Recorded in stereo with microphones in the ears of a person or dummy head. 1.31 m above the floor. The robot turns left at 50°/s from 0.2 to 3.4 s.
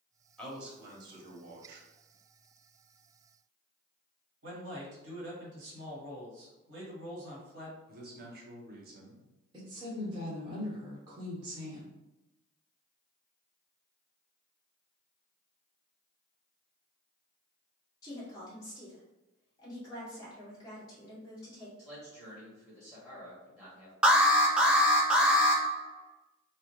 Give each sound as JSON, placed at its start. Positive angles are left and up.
{"t": 0.4, "sound": "a man speaking", "azimuth_deg": 5, "distance_m": 1.1}
{"t": 4.4, "sound": "a man speaking", "side_deg": -75, "distance_m": 1.6}
{"t": 7.9, "sound": "a man speaking", "side_deg": -55, "distance_m": 0.8}
{"t": 9.5, "sound": "a woman speaking", "side_deg": -25, "distance_m": 1.2}
{"t": 18.0, "sound": "a woman speaking", "side_deg": 20, "distance_m": 1.9}
{"t": 21.8, "sound": "a man speaking", "side_deg": 0, "distance_m": 1.7}
{"t": 24.0, "sound": "an alarm", "side_deg": -5, "distance_m": 0.5}